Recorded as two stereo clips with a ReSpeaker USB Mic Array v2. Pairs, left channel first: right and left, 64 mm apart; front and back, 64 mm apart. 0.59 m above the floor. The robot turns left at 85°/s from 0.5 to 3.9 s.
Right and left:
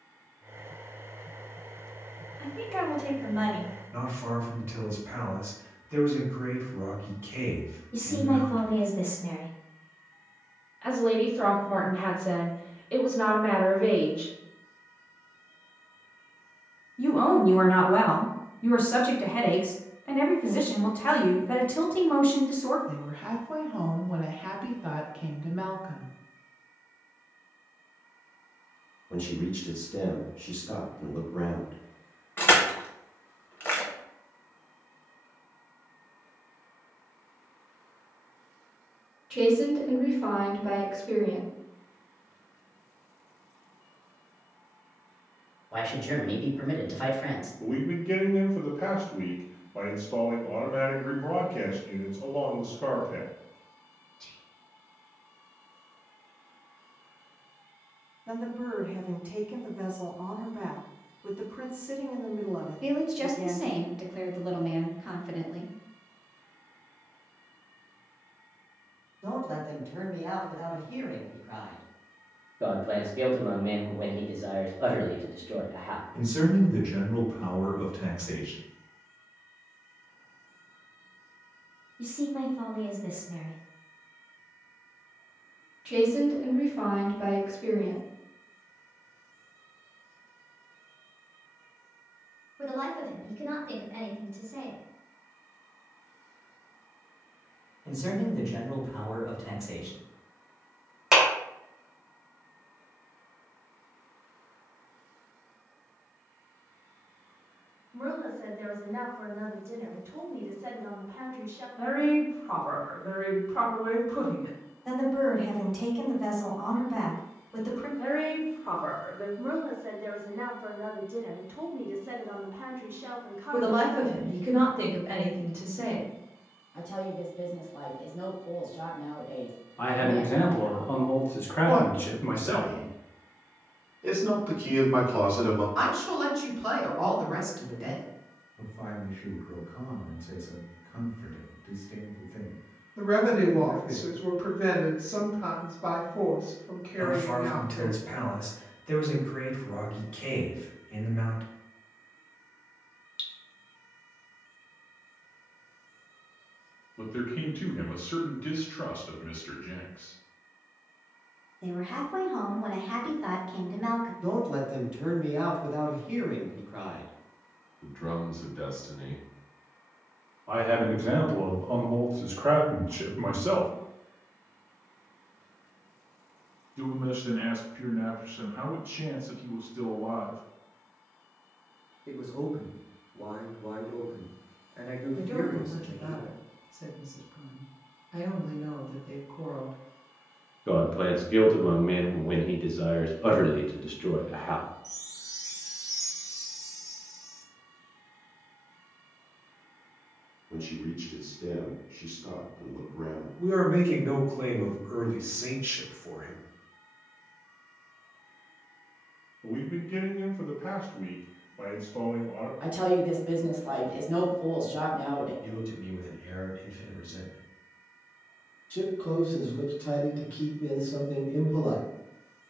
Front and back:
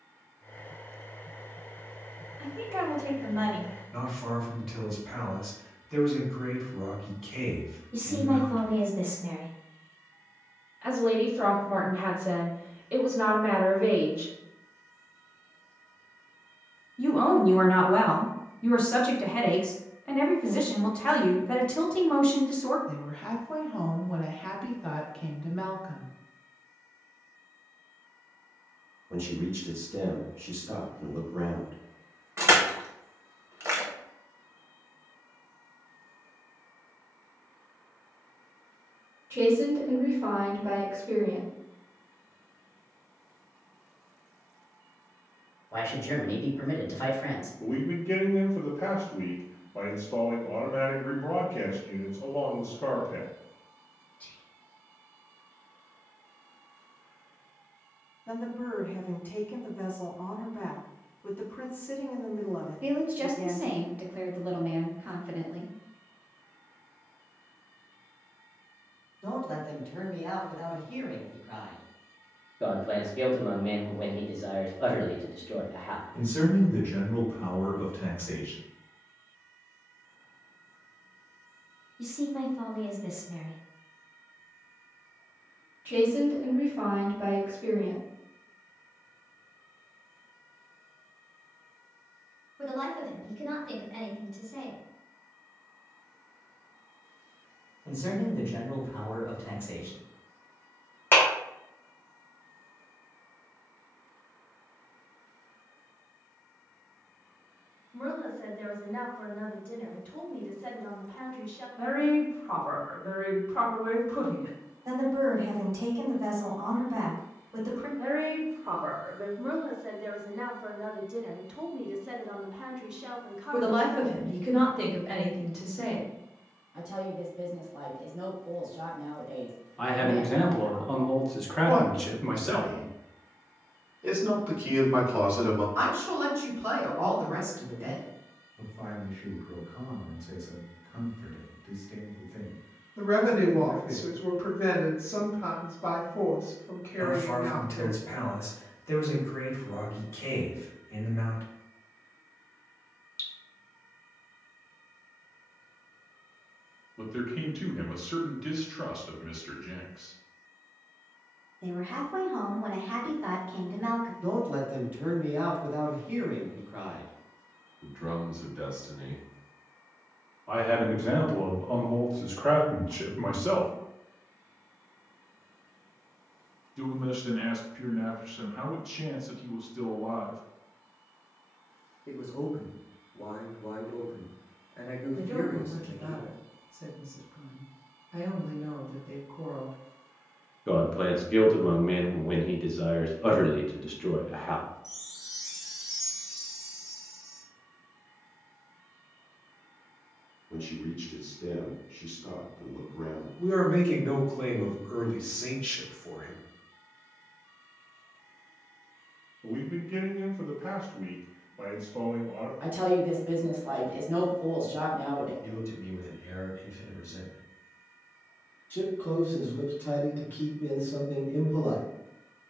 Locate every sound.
2.4 s a woman speaking: 140° right, 1.1 m; by 3.8 s 105° left, 1.1 m
3.9 s a man speaking: 85° left, 1.5 m
7.9 s a woman speaking: 135° right, 0.9 m
10.8 s a woman speaking: 140° right, 1.1 m
17.0 s a woman speaking: 55° right, 0.6 m
22.9 s a woman speaking: 55° left, 0.5 m
29.1 s a man speaking: 150° right, 1.0 m
32.4 s crushing: 140° right, 0.7 m
39.3 s a woman speaking: 160° left, 1.4 m
45.7 s a man speaking: 10° right, 1.2 m
47.6 s a man speaking: straight ahead, 0.7 m
54.2 s whispering: 25° right, 0.6 m
58.3 s a woman speaking: 40° left, 0.8 m
62.8 s a woman speaking: 160° left, 0.6 m
69.2 s a man speaking: 60° left, 1.3 m
72.6 s a man speaking: 80° left, 0.8 m
76.1 s a man speaking: 25° left, 1.3 m
82.0 s a woman speaking: 105° left, 0.7 m
85.8 s a woman speaking: 155° left, 1.4 m
92.6 s a woman speaking: 85° left, 1.6 m
97.8 s a man speaking: 10° left, 1.5 m
101.1 s a clap: 15° left, 0.9 m
107.9 s a woman speaking: 60° left, 1.1 m
111.8 s a woman speaking: 30° right, 1.2 m
114.8 s a woman speaking: 175° left, 1.2 m
118.0 s a woman speaking: 175° left, 0.9 m
119.4 s a woman speaking: 110° left, 0.7 m
123.5 s a woman speaking: 100° left, 1.4 m
126.7 s a woman speaking: 125° right, 0.9 m
129.8 s a man speaking: 80° right, 0.6 m
131.7 s a man speaking: 130° left, 1.0 m
135.8 s a woman speaking: 175° right, 1.4 m
138.6 s a man speaking: 90° right, 1.5 m
143.0 s a woman speaking: 25° right, 1.2 m
147.0 s a man speaking: 20° right, 1.0 m
153.2 s dripping: 25° left, 0.5 m
157.0 s a man speaking: 100° right, 0.8 m
161.6 s a woman speaking: 155° left, 0.9 m
164.2 s a man speaking: 145° left, 0.8 m
167.8 s a man speaking: 140° right, 0.8 m
170.5 s a man speaking: 75° left, 0.8 m
176.8 s a man speaking: 100° left, 0.7 m
182.1 s a man speaking: 10° left, 0.8 m
185.2 s a woman speaking: 175° left, 1.6 m
190.7 s a man speaking: 55° right, 0.6 m
194.8 s a chime: 95° right, 1.1 m
200.5 s a man speaking: 55° left, 1.0 m
203.4 s a man speaking: 70° left, 0.9 m
209.4 s a man speaking: 125° right, 0.7 m
212.6 s a woman speaking: 145° left, 0.9 m
215.4 s a man speaking: 20° left, 1.2 m
218.7 s a man speaking: 40° right, 1.3 m